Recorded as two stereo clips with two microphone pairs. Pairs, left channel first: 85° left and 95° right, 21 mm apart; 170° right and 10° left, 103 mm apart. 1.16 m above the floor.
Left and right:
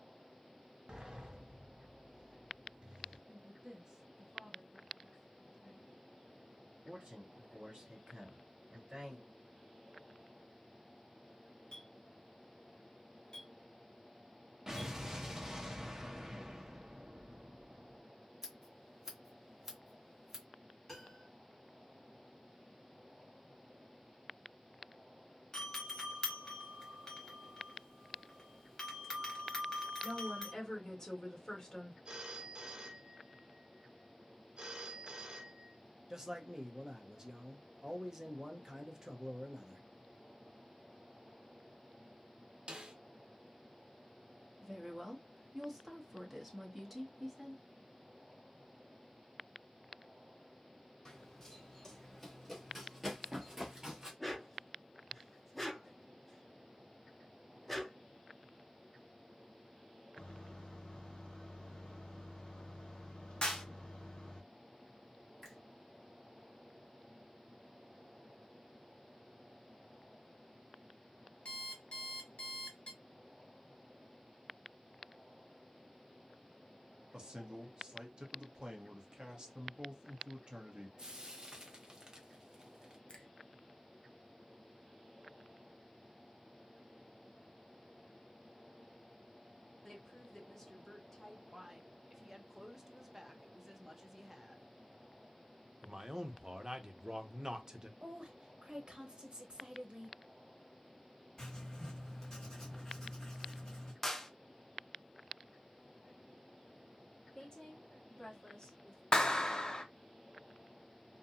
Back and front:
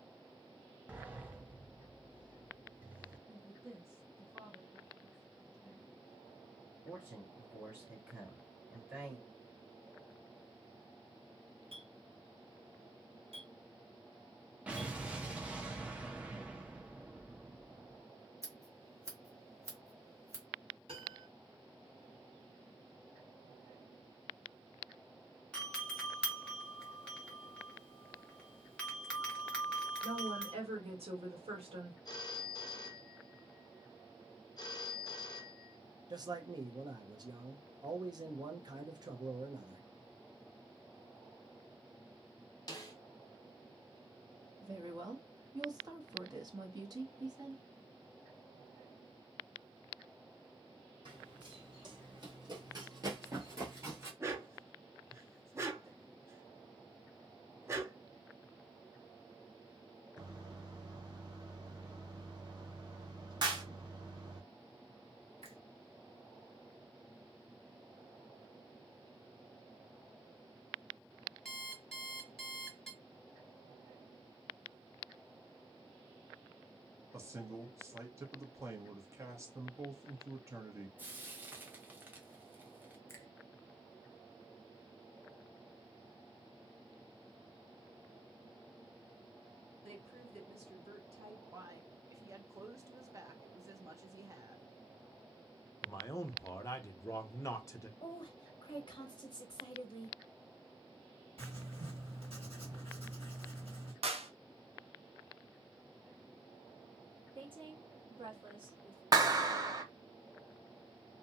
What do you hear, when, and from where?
0.9 s a sliding door: 55° right, 0.5 m
3.3 s a woman speaking: 60° right, 1.6 m
6.8 s a man speaking: 65° right, 1.6 m
11.7 s a clink: 30° left, 1.3 m
14.7 s an explosion: 55° right, 0.6 m
18.4 s scissors: 30° right, 1.2 m
20.9 s a piano: 5° left, 1.6 m
25.5 s a doorbell: 115° left, 0.9 m
30.0 s a woman speaking: 25° left, 1.5 m
32.0 s a phone ringing: 125° right, 0.6 m
36.1 s a man speaking: 30° right, 0.6 m
42.7 s a snare drum: 120° right, 0.7 m
44.6 s a woman speaking: 20° right, 0.9 m
51.0 s running footsteps: 30° left, 1.8 m; by 54.1 s 45° right, 1.5 m
54.2 s a dog barking: 10° left, 0.6 m
60.2 s a microwave: 55° left, 0.7 m
63.4 s a clap: 55° left, 1.1 m
65.4 s a finger snap: 10° left, 1.6 m
71.5 s an alarm clock: 105° left, 0.8 m
77.1 s a man speaking: 50° right, 0.8 m
81.0 s frying: 55° right, 0.7 m
83.1 s a finger snap: 125° left, 0.6 m
89.8 s a woman speaking: 10° left, 1.6 m
91.5 s a man speaking: 30° right, 0.6 m
95.8 s a man speaking: 130° right, 0.5 m
98.0 s a woman speaking: 130° right, 0.9 m
101.4 s writing: 20° left, 1.7 m
104.0 s a clap: 10° left, 0.6 m
107.3 s a woman speaking: 30° left, 1.2 m
109.1 s a clap: 50° left, 0.5 m